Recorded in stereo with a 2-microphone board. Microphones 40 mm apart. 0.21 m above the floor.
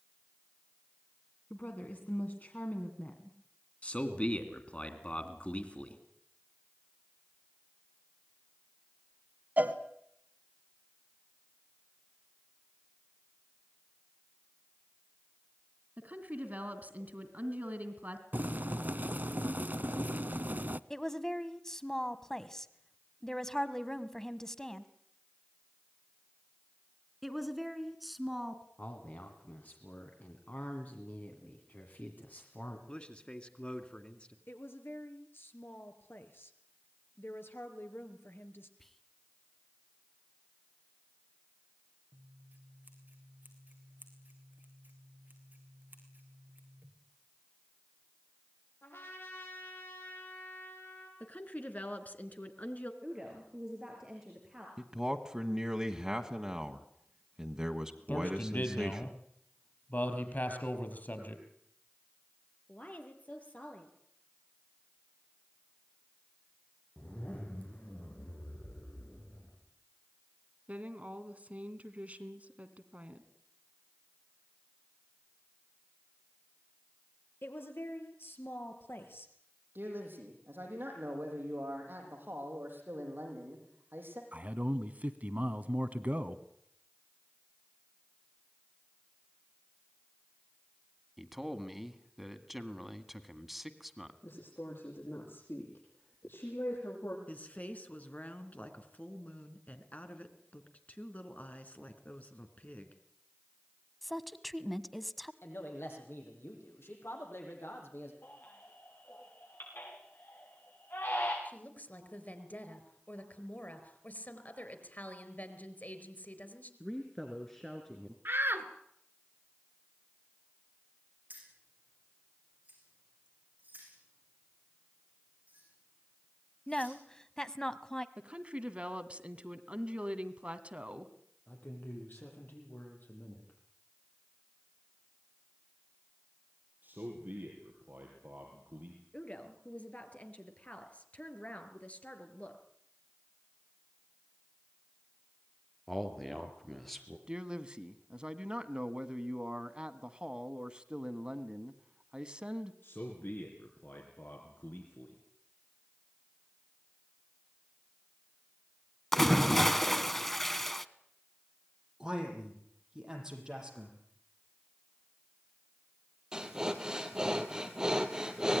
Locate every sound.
1.5 s a woman speaking: 50° left (ahead or behind), 2 m
3.8 s a man speaking: 35° left (ahead or behind), 2.5 m
9.6 s a cowbell: 45° right (ahead or behind), 1.7 m
16.0 s a woman speaking: 45° right (ahead or behind), 2.5 m
18.3 s boiling: 50° right (ahead or behind), 0.6 m
20.9 s a woman speaking: 15° left (ahead or behind), 1.4 m
27.2 s a woman speaking: centre (ahead or behind), 2.0 m
28.8 s a man speaking: 45° left (ahead or behind), 2.5 m
32.9 s a man speaking: 30° left (ahead or behind), 2.5 m
34.5 s a woman speaking: 70° left (ahead or behind), 3 m
38.8 s whispering: 10° left (ahead or behind), 1.9 m
42.1 s scissors: 50° right (ahead or behind), 4.5 m
48.8 s a trumpet: 80° left, 8.5 m
51.2 s a woman speaking: 45° left (ahead or behind), 3 m
53.0 s a woman speaking: 15° right (ahead or behind), 4.5 m
54.8 s a man speaking: 10° right (ahead or behind), 1.3 m
58.1 s a man speaking: 50° left (ahead or behind), 4.5 m
62.7 s a woman speaking: 40° left (ahead or behind), 4.5 m
67.0 s a zipper: 40° left (ahead or behind), 7 m
70.7 s a woman speaking: 40° right (ahead or behind), 2 m
77.4 s a woman speaking: 70° left (ahead or behind), 4 m
79.8 s a man speaking: 60° right (ahead or behind), 7 m
84.3 s a man speaking: 40° right (ahead or behind), 1.4 m
91.2 s a man speaking: 5° right (ahead or behind), 1.7 m
94.2 s a woman speaking: 70° left (ahead or behind), 6.5 m
97.3 s a woman speaking: 40° left (ahead or behind), 3 m
104.0 s a woman speaking: 5° left (ahead or behind), 1.1 m
105.4 s a man speaking: 80° left, 8 m
108.2 s a baby crying: 65° left (ahead or behind), 9.5 m
111.5 s a woman speaking: 50° left (ahead or behind), 4.5 m
116.8 s a woman speaking: 10° left (ahead or behind), 2.5 m
118.2 s a shout: 65° right (ahead or behind), 2.5 m
121.3 s keys jangling: 45° right (ahead or behind), 10 m
126.7 s a woman speaking: 20° left (ahead or behind), 1.2 m
128.2 s a woman speaking: 30° right (ahead or behind), 1.6 m
131.5 s a man speaking: 50° left (ahead or behind), 8 m
136.8 s a man speaking: 50° right (ahead or behind), 4 m
139.1 s a woman speaking: 35° left (ahead or behind), 3.5 m
145.9 s a man speaking: 5° left (ahead or behind), 4 m
147.3 s a man speaking: 20° right (ahead or behind), 1.5 m
152.8 s a man speaking: 65° left (ahead or behind), 3.5 m
159.1 s a splash: 10° left (ahead or behind), 0.9 m
162.0 s a man speaking: 20° right (ahead or behind), 6 m
166.3 s breathing: 20° right (ahead or behind), 2.5 m